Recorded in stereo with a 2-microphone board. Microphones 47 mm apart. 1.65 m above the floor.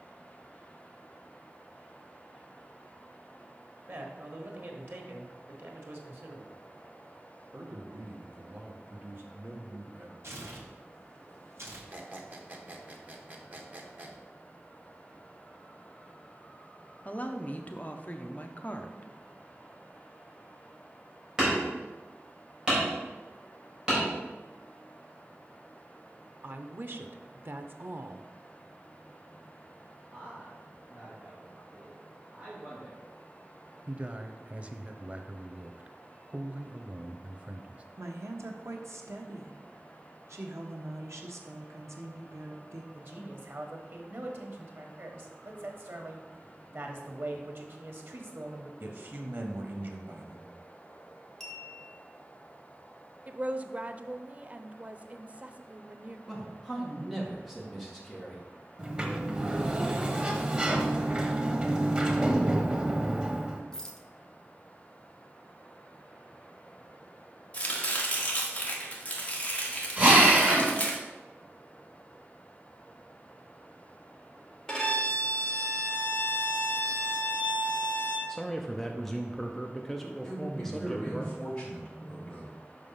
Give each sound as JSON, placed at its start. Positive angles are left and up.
{"t": 3.9, "sound": "a man speaking", "side_deg": -55, "distance_m": 1.3}
{"t": 7.5, "sound": "a man speaking", "side_deg": -50, "distance_m": 1.4}
{"t": 10.2, "sound": "tearing paper", "side_deg": -65, "distance_m": 1.3}
{"t": 11.9, "sound": "a squeak", "side_deg": -35, "distance_m": 1.0}
{"t": 17.1, "sound": "a woman speaking", "side_deg": 35, "distance_m": 0.6}
{"t": 21.4, "sound": "hammering", "side_deg": -15, "distance_m": 3.5}
{"t": 26.4, "sound": "a woman speaking", "side_deg": -50, "distance_m": 0.6}
{"t": 30.1, "sound": "a man speaking", "side_deg": -20, "distance_m": 2.0}
{"t": 33.9, "sound": "a man speaking", "side_deg": -30, "distance_m": 0.7}
{"t": 38.0, "sound": "a woman speaking", "side_deg": -80, "distance_m": 1.1}
{"t": 42.9, "sound": "a man speaking", "side_deg": -55, "distance_m": 1.3}
{"t": 48.8, "sound": "a man speaking", "side_deg": -50, "distance_m": 1.2}
{"t": 51.4, "sound": "a clink", "side_deg": 5, "distance_m": 1.3}
{"t": 53.3, "sound": "a woman speaking", "side_deg": -30, "distance_m": 0.5}
{"t": 56.3, "sound": "a man speaking", "side_deg": 0, "distance_m": 1.8}
{"t": 58.8, "sound": "a sliding door", "side_deg": -20, "distance_m": 1.0}
{"t": 63.7, "sound": "a rattle", "side_deg": 15, "distance_m": 0.6}
{"t": 67.5, "sound": "chopping", "side_deg": 30, "distance_m": 1.4}
{"t": 70.0, "sound": "a drill", "side_deg": -30, "distance_m": 2.5}
{"t": 74.7, "sound": "a violin", "side_deg": 15, "distance_m": 1.6}
{"t": 78.3, "sound": "a man speaking", "side_deg": 5, "distance_m": 0.5}
{"t": 80.2, "sound": "a man speaking", "side_deg": 20, "distance_m": 2.5}